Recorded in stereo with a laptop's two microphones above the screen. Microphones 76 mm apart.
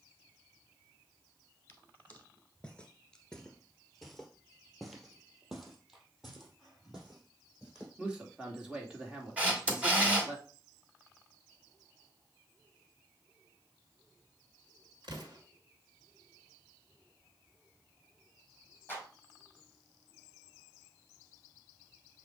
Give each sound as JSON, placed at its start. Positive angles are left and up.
{"t": 1.7, "sound": "footsteps", "side_deg": 20, "distance_m": 1.0}
{"t": 8.0, "sound": "a man speaking", "side_deg": -10, "distance_m": 2.0}
{"t": 9.4, "sound": "a camera shutter", "side_deg": -20, "distance_m": 1.6}
{"t": 15.0, "sound": "an explosion", "side_deg": -75, "distance_m": 2.0}
{"t": 18.9, "sound": "a clap", "side_deg": 25, "distance_m": 4.5}